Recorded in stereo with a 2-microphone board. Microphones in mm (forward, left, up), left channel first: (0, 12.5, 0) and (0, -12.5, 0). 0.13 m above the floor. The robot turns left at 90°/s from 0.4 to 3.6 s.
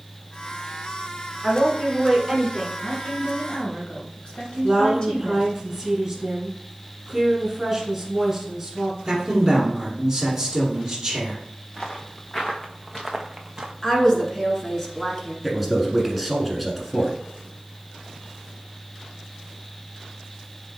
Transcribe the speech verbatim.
I won't give away anything. I came there an hour ago, expecting to find tea. Loud pines and cedars dim, clear and fresh was moist in the swamp. Captain Baumgarten sat still in his chair. I was the pale-faced black-haired. It was those wicked soldiers at the fort.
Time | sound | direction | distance
1.4 | a woman speaking | 85° right | 1.2 m
2.8 | a woman speaking | 155° left | 1.8 m
4.6 | a woman speaking | 15° right (ahead or behind) | 1.4 m
9.1 | a man speaking | 15° right (ahead or behind) | 1.4 m
11.8 | footsteps | 30° left (ahead or behind) | 1.2 m
13.8 | a woman speaking | 20° left (ahead or behind) | 1.2 m
15.4 | a man speaking | centre (ahead or behind) | 1.2 m